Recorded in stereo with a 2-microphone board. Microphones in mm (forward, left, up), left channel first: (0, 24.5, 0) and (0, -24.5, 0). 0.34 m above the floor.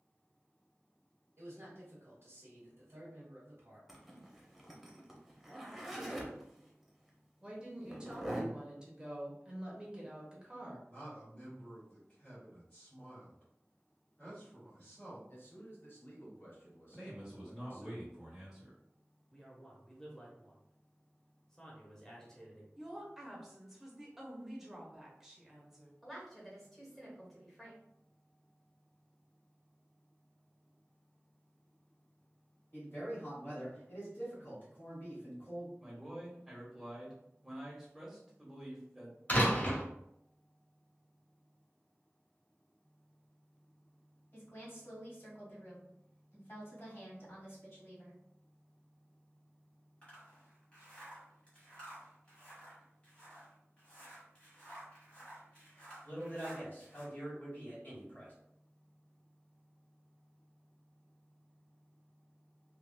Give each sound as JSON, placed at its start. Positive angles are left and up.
{"t": 1.4, "sound": "a man speaking", "side_deg": -55, "distance_m": 1.7}
{"t": 3.9, "sound": "a zipper", "side_deg": -5, "distance_m": 0.6}
{"t": 7.4, "sound": "a woman speaking", "side_deg": -20, "distance_m": 0.9}
{"t": 10.9, "sound": "a man speaking", "side_deg": 20, "distance_m": 1.6}
{"t": 15.3, "sound": "a man speaking", "side_deg": 50, "distance_m": 1.4}
{"t": 16.9, "sound": "a man speaking", "side_deg": -10, "distance_m": 1.6}
{"t": 19.3, "sound": "a man speaking", "side_deg": 10, "distance_m": 0.8}
{"t": 22.8, "sound": "a woman speaking", "side_deg": -5, "distance_m": 0.8}
{"t": 26.0, "sound": "a woman speaking", "side_deg": 0, "distance_m": 1.4}
{"t": 32.7, "sound": "a man speaking", "side_deg": 40, "distance_m": 1.5}
{"t": 35.8, "sound": "a man speaking", "side_deg": -10, "distance_m": 1.2}
{"t": 39.3, "sound": "a door slam", "side_deg": 35, "distance_m": 0.9}
{"t": 44.3, "sound": "a woman speaking", "side_deg": 45, "distance_m": 1.7}
{"t": 50.0, "sound": "a zipper", "side_deg": 25, "distance_m": 1.5}
{"t": 56.0, "sound": "a man speaking", "side_deg": 35, "distance_m": 1.8}